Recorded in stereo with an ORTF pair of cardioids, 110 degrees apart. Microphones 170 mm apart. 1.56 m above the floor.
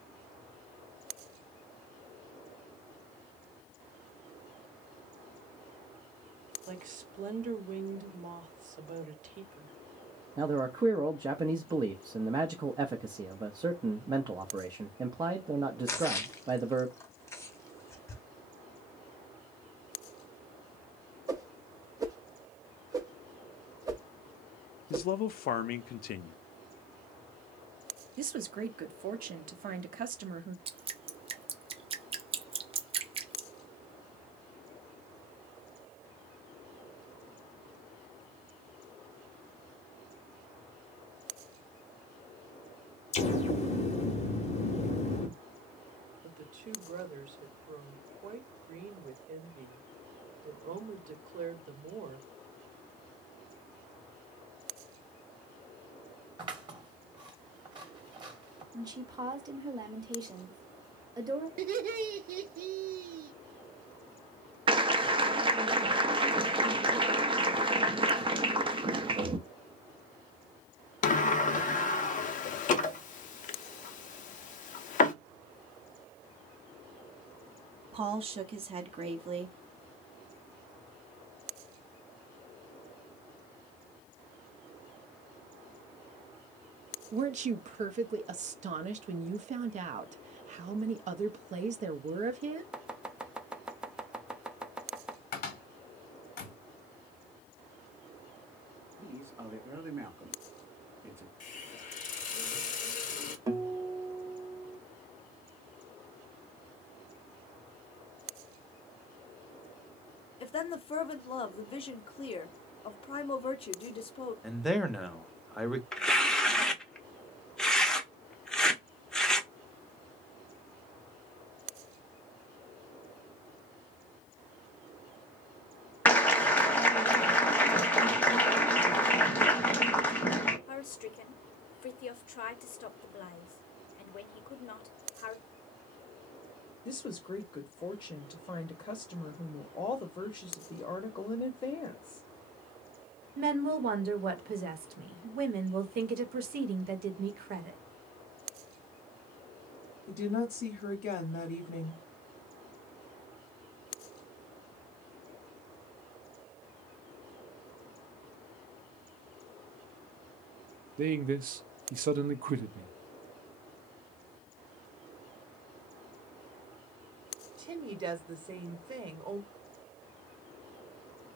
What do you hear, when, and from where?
6.7 s a woman speaking: 50° right, 0.9 m
10.4 s a man speaking: 25° right, 0.6 m
15.9 s a splash: 15° left, 0.8 m
21.3 s a whoosh: 20° right, 0.6 m
24.9 s a man speaking: 60° left, 0.5 m
28.2 s a woman speaking: 55° right, 0.7 m
30.7 s dripping: 35° right, 0.5 m
43.1 s an explosion: 40° left, 0.8 m
46.2 s a woman speaking: 50° right, 1.0 m
56.4 s scissors: 25° right, 1.2 m
58.7 s a woman speaking: 25° right, 1.0 m
61.6 s laughter: 55° right, 0.7 m
64.7 s a clap: 30° right, 0.6 m
71.0 s a sliding door: 50° left, 0.5 m
77.9 s a woman speaking: 35° right, 0.7 m
87.1 s a woman speaking: 45° right, 0.6 m
92.7 s chopping: 5° right, 0.5 m
95.3 s a cupboard door: 60° left, 1.0 m
99.0 s a man speaking: 15° right, 0.8 m
101.4 s a hiss: 50° left, 0.8 m
103.5 s a guitar: 20° right, 0.9 m
110.4 s a woman speaking: 35° left, 0.7 m
114.4 s a man speaking: straight ahead, 0.7 m
115.9 s tearing paper: 5° left, 0.7 m
126.0 s a clap: 10° left, 0.9 m
130.7 s a woman speaking: 55° left, 0.8 m
136.8 s a woman speaking: 30° left, 0.8 m
143.4 s a woman speaking: 60° right, 0.9 m
150.1 s a woman speaking: 65° left, 0.8 m
161.0 s a man speaking: 55° right, 0.6 m
167.6 s a woman speaking: 25° right, 1.1 m